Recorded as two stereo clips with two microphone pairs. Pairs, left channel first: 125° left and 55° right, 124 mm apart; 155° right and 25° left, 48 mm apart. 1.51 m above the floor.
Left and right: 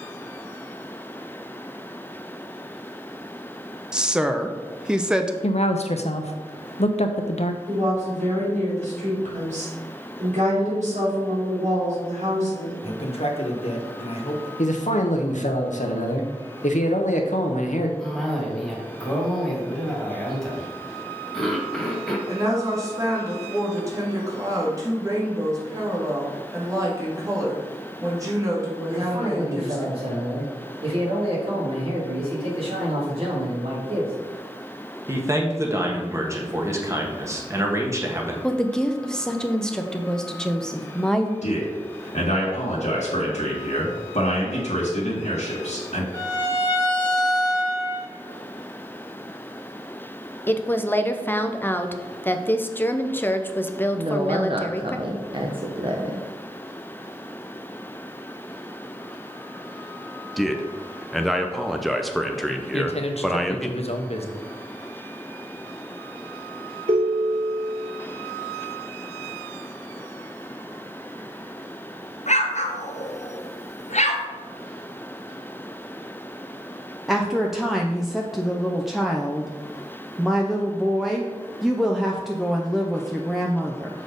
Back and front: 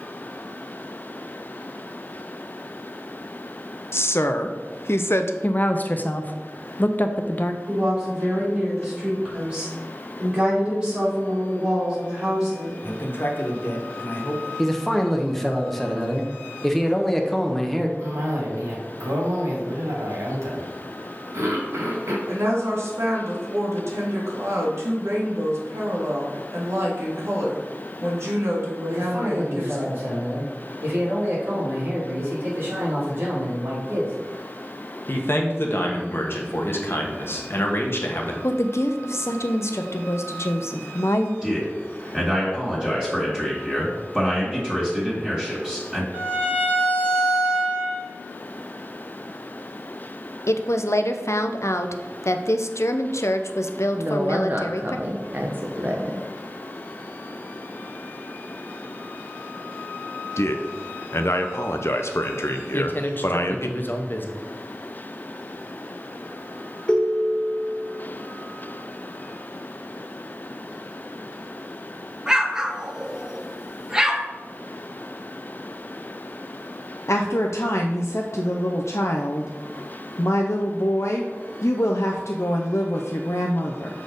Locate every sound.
3.9 s a woman speaking: 140° right, 0.6 m
5.4 s a woman speaking: 150° left, 0.7 m
7.7 s a woman speaking: 40° right, 3.5 m
12.8 s a man speaking: 160° left, 1.3 m
14.6 s a man speaking: 120° left, 1.0 m
18.0 s a cough: 35° left, 2 m
22.3 s a woman speaking: 5° left, 2.5 m
28.9 s a man speaking: 20° right, 3 m
35.1 s a man speaking: 120° right, 1.3 m
38.4 s a woman speaking: 150° right, 0.7 m
41.4 s a man speaking: 95° left, 1.9 m
46.1 s a violin: 65° left, 1.8 m
50.5 s a woman speaking: 165° right, 0.5 m
54.0 s a woman speaking: 15° right, 0.7 m
60.4 s a man speaking: 145° right, 0.6 m
62.7 s a man speaking: 155° left, 0.9 m
66.9 s a ringtone: 80° right, 2 m
72.3 s an explosion: 100° left, 0.7 m
77.1 s a woman speaking: 145° right, 0.6 m